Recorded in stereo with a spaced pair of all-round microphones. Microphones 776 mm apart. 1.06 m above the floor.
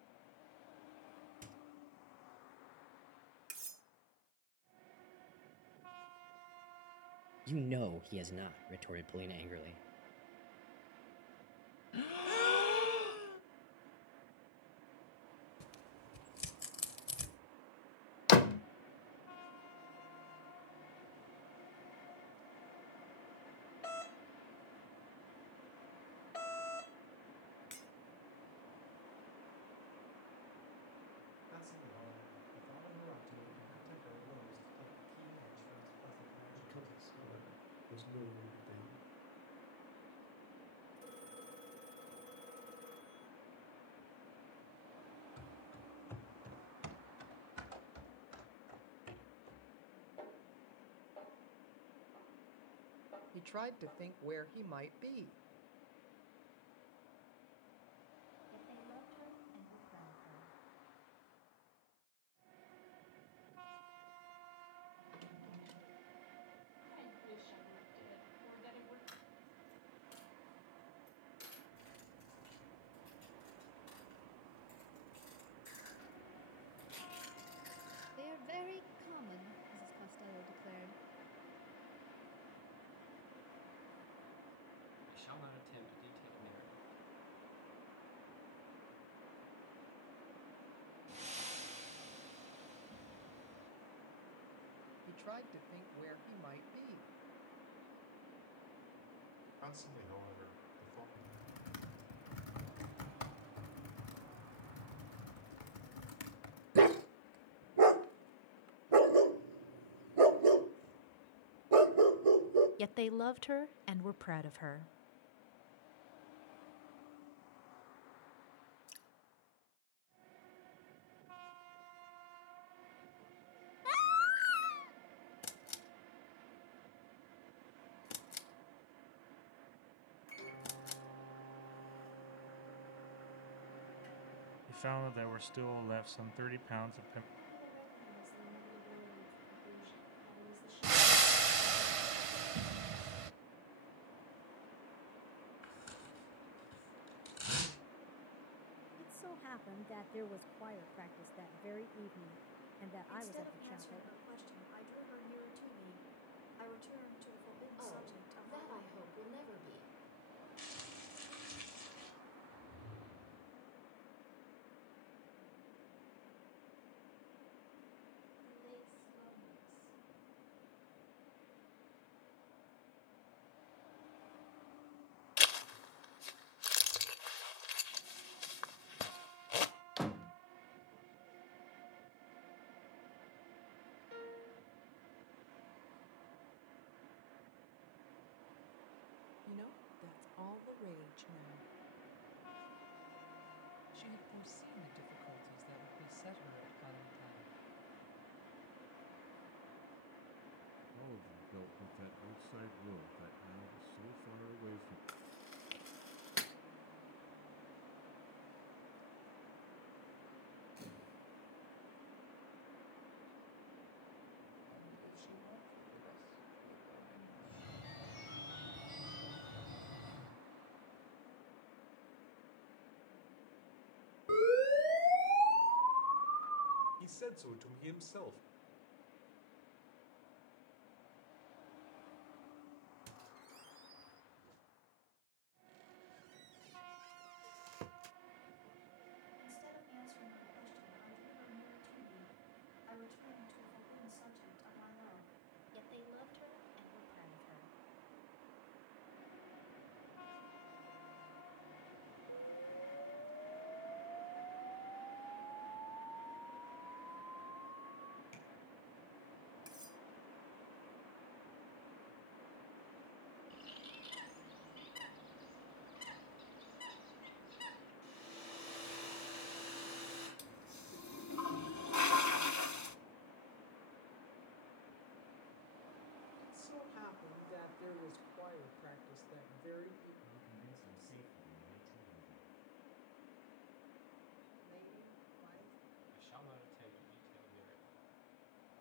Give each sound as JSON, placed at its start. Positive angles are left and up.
{"t": 1.4, "sound": "a squeak", "side_deg": -10, "distance_m": 0.6}
{"t": 3.5, "sound": "cutlery clinking", "side_deg": -60, "distance_m": 1.2}
{"t": 7.5, "sound": "a man speaking", "side_deg": -10, "distance_m": 0.6}
{"t": 11.9, "sound": "a gasp", "side_deg": 50, "distance_m": 0.9}
{"t": 15.6, "sound": "tearing paper", "side_deg": 50, "distance_m": 1.6}
{"t": 18.3, "sound": "a door slam", "side_deg": 60, "distance_m": 0.8}
{"t": 23.8, "sound": "a doorbell", "side_deg": 45, "distance_m": 1.5}
{"t": 27.7, "sound": "breaking glass", "side_deg": 25, "distance_m": 3.5}
{"t": 31.5, "sound": "a man speaking", "side_deg": 60, "distance_m": 7.5}
{"t": 36.5, "sound": "a man speaking", "side_deg": 70, "distance_m": 3.0}
{"t": 41.0, "sound": "a phone ringing", "side_deg": 10, "distance_m": 8.5}
{"t": 45.4, "sound": "running footsteps", "side_deg": 25, "distance_m": 1.4}
{"t": 50.2, "sound": "a snare drum", "side_deg": 5, "distance_m": 6.5}
{"t": 53.3, "sound": "a woman speaking", "side_deg": -60, "distance_m": 0.9}
{"t": 58.5, "sound": "a woman speaking", "side_deg": 35, "distance_m": 2.0}
{"t": 65.0, "sound": "a drawer", "side_deg": -65, "distance_m": 1.0}
{"t": 66.8, "sound": "a woman speaking", "side_deg": -35, "distance_m": 4.5}
{"t": 69.1, "sound": "a dropped coin", "side_deg": 75, "distance_m": 8.5}
{"t": 71.7, "sound": "cutlery clinking", "side_deg": 65, "distance_m": 9.5}
{"t": 78.2, "sound": "a woman speaking", "side_deg": -10, "distance_m": 0.8}
{"t": 85.1, "sound": "a man speaking", "side_deg": 20, "distance_m": 5.5}
{"t": 91.1, "sound": "breathing", "side_deg": -10, "distance_m": 2.0}
{"t": 95.1, "sound": "a woman speaking", "side_deg": -50, "distance_m": 1.0}
{"t": 99.6, "sound": "a man speaking", "side_deg": 35, "distance_m": 3.0}
{"t": 101.2, "sound": "typing on a keyboard", "side_deg": 80, "distance_m": 2.5}
{"t": 106.8, "sound": "a dog barking", "side_deg": -45, "distance_m": 1.2}
{"t": 112.8, "sound": "a woman speaking", "side_deg": 75, "distance_m": 0.6}
{"t": 118.9, "sound": "dripping", "side_deg": 50, "distance_m": 0.8}
{"t": 123.8, "sound": "a baby crying", "side_deg": 75, "distance_m": 0.7}
{"t": 125.4, "sound": "a camera shutter", "side_deg": 40, "distance_m": 0.9}
{"t": 130.3, "sound": "a microwave", "side_deg": 15, "distance_m": 3.0}
{"t": 134.7, "sound": "a man speaking", "side_deg": -35, "distance_m": 0.5}
{"t": 137.3, "sound": "a woman speaking", "side_deg": 85, "distance_m": 6.0}
{"t": 140.8, "sound": "breathing", "side_deg": -50, "distance_m": 0.5}
{"t": 145.6, "sound": "tearing paper", "side_deg": 35, "distance_m": 8.0}
{"t": 149.0, "sound": "a woman speaking", "side_deg": 5, "distance_m": 0.7}
{"t": 153.1, "sound": "a woman speaking", "side_deg": 60, "distance_m": 3.0}
{"t": 157.8, "sound": "a woman speaking", "side_deg": 60, "distance_m": 4.0}
{"t": 160.6, "sound": "crumpling", "side_deg": 50, "distance_m": 3.0}
{"t": 162.5, "sound": "a whoosh", "side_deg": 50, "distance_m": 8.5}
{"t": 168.4, "sound": "a woman speaking", "side_deg": 45, "distance_m": 8.0}
{"t": 175.4, "sound": "a zipper", "side_deg": 60, "distance_m": 0.8}
{"t": 180.0, "sound": "a door slam", "side_deg": 0, "distance_m": 0.5}
{"t": 184.1, "sound": "a piano", "side_deg": -45, "distance_m": 2.0}
{"t": 189.5, "sound": "a woman speaking", "side_deg": -70, "distance_m": 1.1}
{"t": 193.9, "sound": "a woman speaking", "side_deg": 40, "distance_m": 1.3}
{"t": 200.9, "sound": "a man speaking", "side_deg": -20, "distance_m": 0.8}
{"t": 205.1, "sound": "chewing", "side_deg": 15, "distance_m": 1.7}
{"t": 210.8, "sound": "a camera shutter", "side_deg": -10, "distance_m": 1.8}
{"t": 214.7, "sound": "a woman speaking", "side_deg": 45, "distance_m": 2.5}
{"t": 217.4, "sound": "a phone ringing", "side_deg": 40, "distance_m": 1.6}
{"t": 224.3, "sound": "a siren", "side_deg": 40, "distance_m": 9.0}
{"t": 227.0, "sound": "a man speaking", "side_deg": 75, "distance_m": 1.9}
{"t": 233.1, "sound": "a squeak", "side_deg": -65, "distance_m": 0.5}
{"t": 239.4, "sound": "a woman speaking", "side_deg": 35, "distance_m": 7.5}
{"t": 245.7, "sound": "a woman speaking", "side_deg": -60, "distance_m": 2.5}
{"t": 252.3, "sound": "an explosion", "side_deg": -30, "distance_m": 0.8}
{"t": 258.3, "sound": "tapping", "side_deg": 80, "distance_m": 4.5}
{"t": 259.7, "sound": "cutlery clinking", "side_deg": -5, "distance_m": 1.2}
{"t": 263.5, "sound": "a bird", "side_deg": 20, "distance_m": 4.0}
{"t": 268.0, "sound": "a hair dryer", "side_deg": 50, "distance_m": 9.5}
{"t": 270.4, "sound": "a toilet flushing", "side_deg": 25, "distance_m": 0.7}
{"t": 276.4, "sound": "a woman speaking", "side_deg": 85, "distance_m": 3.5}
{"t": 280.2, "sound": "a man speaking", "side_deg": 30, "distance_m": 9.5}
{"t": 284.6, "sound": "a woman speaking", "side_deg": -50, "distance_m": 5.0}
{"t": 286.1, "sound": "a man speaking", "side_deg": 30, "distance_m": 7.0}